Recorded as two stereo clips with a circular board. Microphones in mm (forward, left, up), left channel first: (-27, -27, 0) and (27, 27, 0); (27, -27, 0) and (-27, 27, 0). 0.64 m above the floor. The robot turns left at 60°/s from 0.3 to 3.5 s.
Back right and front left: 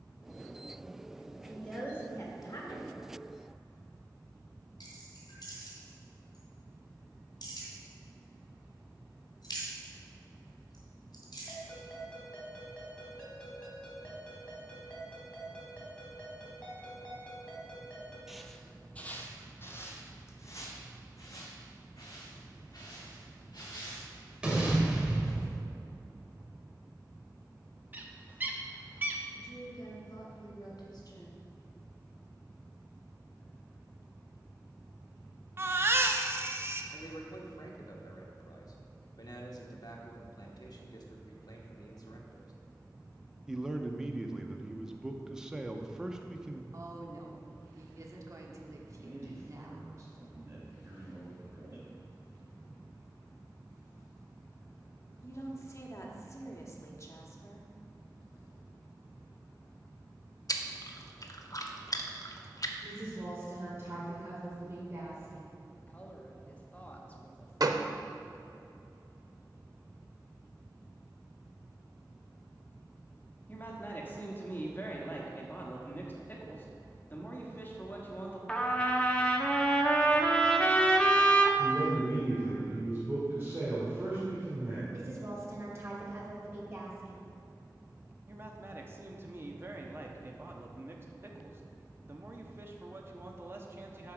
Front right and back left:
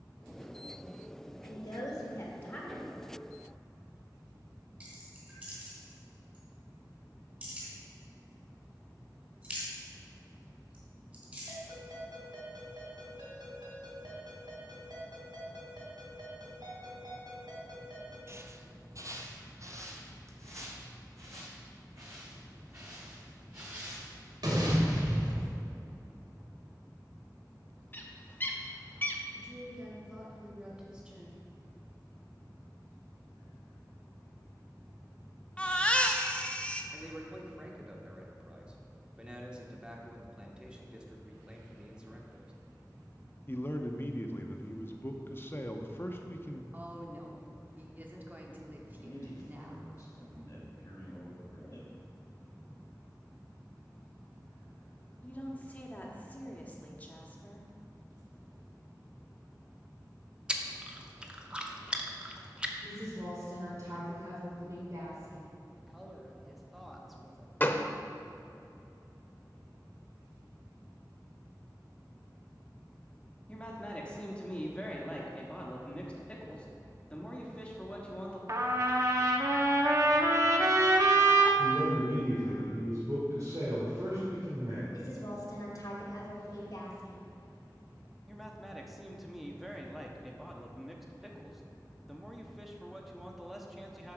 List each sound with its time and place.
1.4 s a woman speaking: 45° right, 1.7 m; by 2.9 s 135° right, 1.7 m
4.8 s keys jangling: 155° right, 3 m
11.5 s a ringtone: 145° left, 2.5 m
18.3 s footsteps: 130° left, 0.7 m; by 24.3 s 170° right, 4 m
24.4 s an explosion: 120° left, 2 m
27.9 s a bird: straight ahead, 0.9 m
29.3 s a woman speaking: 145° right, 2.5 m
35.6 s a baby crying: 20° left, 0.6 m
36.9 s a man speaking: 150° right, 1.1 m
43.5 s a man speaking: 30° right, 0.7 m
46.7 s a woman speaking: 75° left, 1.2 m
49.0 s a man speaking: straight ahead, 3 m
55.2 s a woman speaking: 105° right, 1.2 m
60.5 s chewing: 150° right, 0.8 m
62.8 s a woman speaking: 100° left, 2.5 m
65.8 s a woman speaking: 140° right, 0.9 m
67.6 s a gunshot: 20° left, 0.5 m
73.5 s a man speaking: 105° right, 1.3 m
78.5 s a trumpet: 155° left, 0.8 m
81.6 s a man speaking: 105° left, 2 m
84.9 s a woman speaking: 5° right, 2 m
88.3 s a man speaking: 50° left, 0.9 m